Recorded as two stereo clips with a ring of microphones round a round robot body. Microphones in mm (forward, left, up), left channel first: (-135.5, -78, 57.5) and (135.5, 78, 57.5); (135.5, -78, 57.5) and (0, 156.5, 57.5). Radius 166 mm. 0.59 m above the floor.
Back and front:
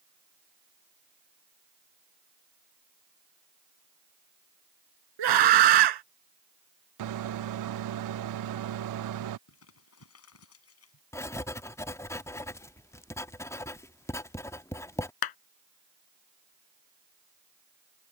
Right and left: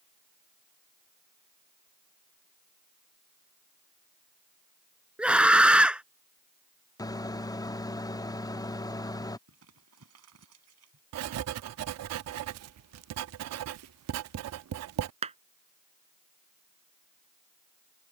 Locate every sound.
5.2 s a scream: 35° left
7.0 s a microwave: 15° left
9.5 s crumpling: 165° left
11.1 s writing: 130° left
15.2 s a clap: 170° right